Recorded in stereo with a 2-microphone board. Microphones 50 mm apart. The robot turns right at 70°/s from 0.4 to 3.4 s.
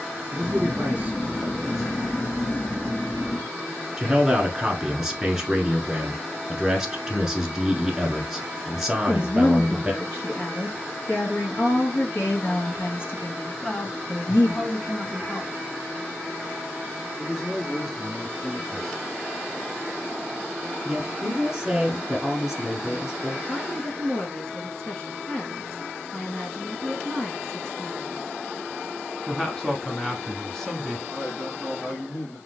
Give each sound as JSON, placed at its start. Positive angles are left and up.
{"t": 0.3, "sound": "a man speaking", "azimuth_deg": -100, "distance_m": 1.4}
{"t": 4.0, "sound": "a man speaking", "side_deg": -10, "distance_m": 1.4}
{"t": 8.9, "sound": "a woman speaking", "side_deg": 55, "distance_m": 2.5}
{"t": 13.6, "sound": "a woman speaking", "side_deg": 20, "distance_m": 1.7}
{"t": 17.2, "sound": "a man speaking", "side_deg": 10, "distance_m": 2.0}
{"t": 20.9, "sound": "a woman speaking", "side_deg": -10, "distance_m": 1.3}
{"t": 23.5, "sound": "a woman speaking", "side_deg": 15, "distance_m": 2.5}
{"t": 29.3, "sound": "a man speaking", "side_deg": 10, "distance_m": 1.1}
{"t": 31.1, "sound": "a man speaking", "side_deg": 60, "distance_m": 3.0}